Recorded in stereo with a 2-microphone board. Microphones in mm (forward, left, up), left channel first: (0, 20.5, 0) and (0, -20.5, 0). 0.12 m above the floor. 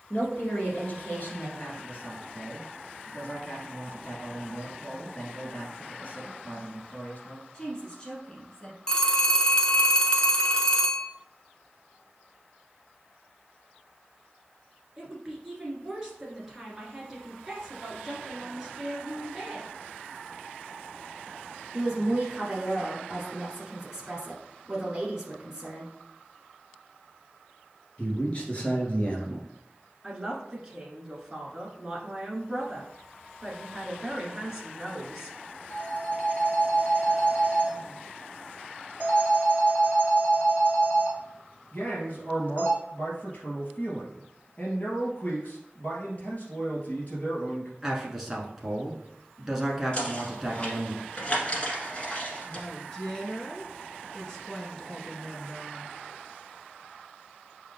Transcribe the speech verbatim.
No theory of education that passes us all today. The work after one of that and the whole thing go back to the Pacific Farming Employees. No. James is joking, said. It would be even worse than the time I had to confess about jumping on the spare room bed. He was muy caballero, as the Mexicans express it, where the ladies were concerned. He reached the side of the animal. I loved the king, your father, like my own brother, but he had a very handsome nose. Gangs are marked by fraternal feeling, and narrow cliques by intense loyalty to their own. After the South Pole, does our captain want to tackle London? My dear, it's going to take a number.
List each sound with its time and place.
0.1 s a woman speaking: 40° left (ahead or behind), 1.8 m; by 1.5 s 45° left (ahead or behind), 2 m
1.6 s a man speaking: 40° left (ahead or behind), 1.9 m
7.5 s a woman speaking: 15° left (ahead or behind), 1.1 m
8.9 s a phone ringing: 20° left (ahead or behind), 0.8 m
15.0 s a woman speaking: 10° right (ahead or behind), 1.7 m
21.7 s a woman speaking: 15° right (ahead or behind), 1.4 m
28.0 s a man speaking: 30° left (ahead or behind), 1.5 m
30.0 s a man speaking: 15° right (ahead or behind), 1.2 m
35.7 s a phone ringing: 35° left (ahead or behind), 1.2 m
41.7 s a man speaking: 40° left (ahead or behind), 1.9 m
47.8 s a man speaking: 10° right (ahead or behind), 1.1 m
49.9 s knocking: 30° left (ahead or behind), 1.2 m
52.5 s a woman speaking: 15° left (ahead or behind), 1.5 m